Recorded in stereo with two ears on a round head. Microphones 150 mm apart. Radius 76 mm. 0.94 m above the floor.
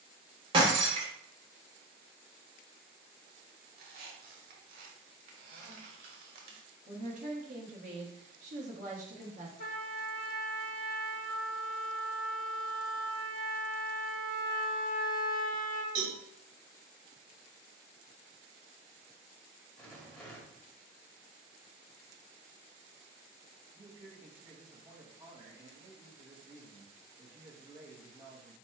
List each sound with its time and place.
0.5 s breaking glass: 30° right (ahead or behind), 1.5 m
3.7 s a squeak: 60° right (ahead or behind), 1.0 m
6.9 s a woman speaking: 50° right (ahead or behind), 1.4 m
9.6 s a trumpet: 50° left (ahead or behind), 0.8 m
15.9 s a cowbell: 55° right (ahead or behind), 2 m
19.8 s a rattle: 5° left (ahead or behind), 1.2 m
23.7 s a man speaking: 25° right (ahead or behind), 1.2 m